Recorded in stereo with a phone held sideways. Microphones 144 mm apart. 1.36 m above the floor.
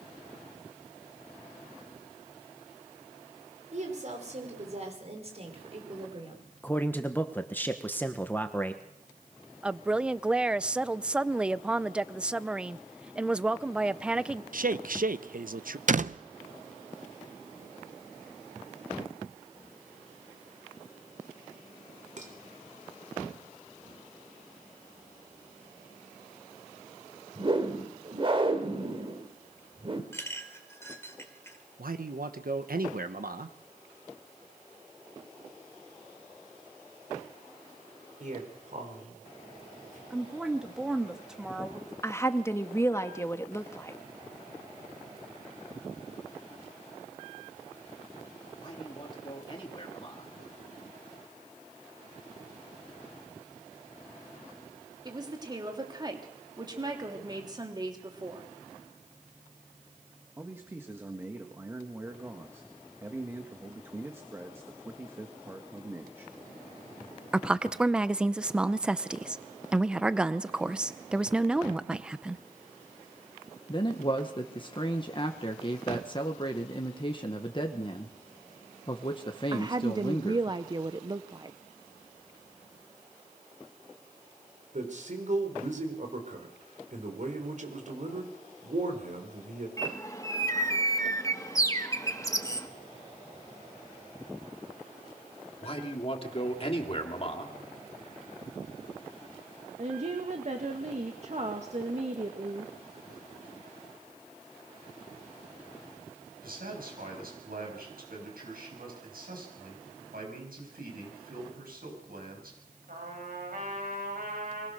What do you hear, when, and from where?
3.7 s a woman speaking: 55° right (ahead or behind), 5.5 m; by 6.5 s 40° right (ahead or behind), 5.5 m
6.6 s a man speaking: 15° left (ahead or behind), 1.3 m
9.6 s a woman speaking: 5° right (ahead or behind), 0.6 m
14.5 s a man speaking: 75° right (ahead or behind), 0.9 m
15.9 s a door slam: 60° right (ahead or behind), 0.7 m
22.2 s dishes clattering: 60° right (ahead or behind), 3.5 m
27.4 s a whoosh: 35° right (ahead or behind), 2 m
30.1 s a clink: 15° left (ahead or behind), 2.5 m
31.8 s a man speaking: 80° right, 1.3 m
38.2 s a man speaking: 60° right (ahead or behind), 5 m
40.1 s a woman speaking: 5° right (ahead or behind), 2 m
42.0 s a woman speaking: 20° left (ahead or behind), 1.6 m
48.6 s a man speaking: 35° left (ahead or behind), 3 m
55.0 s a woman speaking: 30° right (ahead or behind), 3.5 m
60.4 s a man speaking: 15° right (ahead or behind), 1.6 m
67.3 s a woman speaking: 5° right (ahead or behind), 0.7 m
73.7 s a man speaking: 35° left (ahead or behind), 1.5 m
79.5 s a woman speaking: 30° right (ahead or behind), 0.6 m
84.7 s a man speaking: 60° right (ahead or behind), 4.5 m
89.8 s a bird: 20° left (ahead or behind), 1.5 m
95.6 s a man speaking: 40° left (ahead or behind), 3 m
99.8 s a woman speaking: 50° right (ahead or behind), 2.0 m
106.4 s a man speaking: 85° right, 8 m
112.9 s a trumpet: 80° right, 7 m